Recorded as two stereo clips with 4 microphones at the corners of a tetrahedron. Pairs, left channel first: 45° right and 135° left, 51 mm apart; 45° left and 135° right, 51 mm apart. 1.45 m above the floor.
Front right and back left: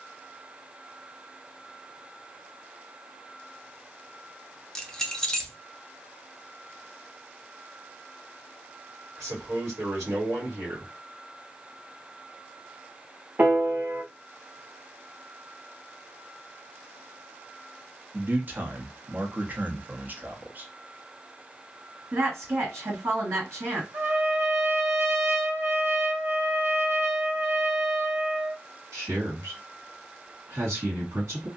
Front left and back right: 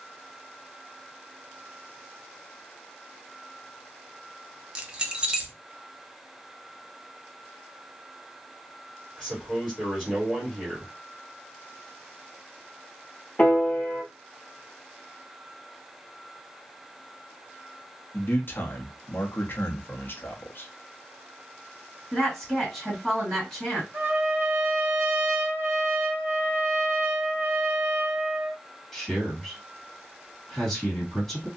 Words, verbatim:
Suppose there is no one here. In due time, Mark returned from his travels. That sketch had fallen that chance. Shares. Has he any principal?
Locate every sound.
4.8 s keys jangling: 105° right, 0.5 m
9.2 s a man speaking: 135° left, 1.5 m
13.4 s a piano: 95° left, 0.7 m
18.1 s a man speaking: 85° left, 0.7 m
22.1 s a woman speaking: 130° left, 1.8 m
23.9 s a trumpet: 175° left, 1.4 m
28.9 s a man speaking: 130° left, 1.8 m